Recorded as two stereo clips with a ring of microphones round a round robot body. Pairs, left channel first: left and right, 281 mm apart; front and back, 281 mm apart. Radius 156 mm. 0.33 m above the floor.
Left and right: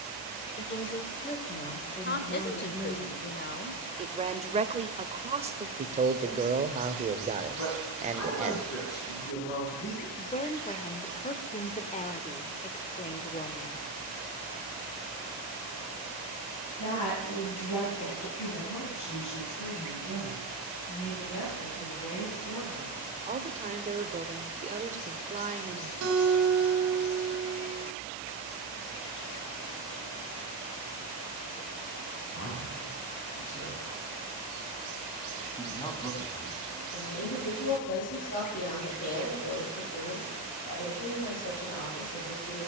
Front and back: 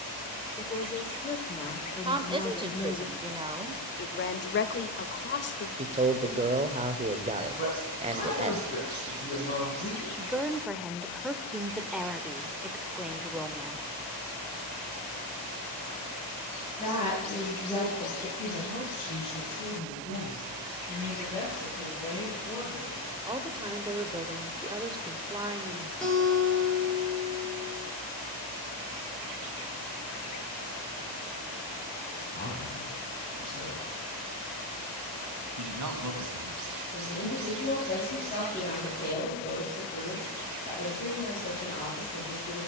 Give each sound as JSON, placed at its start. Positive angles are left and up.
{"t": 0.6, "sound": "a woman speaking", "azimuth_deg": 55, "distance_m": 1.4}
{"t": 2.0, "sound": "a woman speaking", "azimuth_deg": 115, "distance_m": 1.0}
{"t": 4.0, "sound": "a woman speaking", "azimuth_deg": -30, "distance_m": 1.1}
{"t": 5.8, "sound": "a man speaking", "azimuth_deg": -135, "distance_m": 1.0}
{"t": 7.6, "sound": "a man speaking", "azimuth_deg": 55, "distance_m": 5.0}
{"t": 10.2, "sound": "a woman speaking", "azimuth_deg": 95, "distance_m": 0.9}
{"t": 16.8, "sound": "a woman speaking", "azimuth_deg": 65, "distance_m": 7.5}
{"t": 18.4, "sound": "a woman speaking", "azimuth_deg": 45, "distance_m": 9.5}
{"t": 20.9, "sound": "a woman speaking", "azimuth_deg": 75, "distance_m": 10.0}
{"t": 23.3, "sound": "a woman speaking", "azimuth_deg": -120, "distance_m": 1.0}
{"t": 26.0, "sound": "a guitar", "azimuth_deg": -85, "distance_m": 2.0}
{"t": 32.3, "sound": "a man speaking", "azimuth_deg": 55, "distance_m": 3.0}
{"t": 35.6, "sound": "a man speaking", "azimuth_deg": 170, "distance_m": 2.5}
{"t": 36.9, "sound": "a woman speaking", "azimuth_deg": 55, "distance_m": 9.5}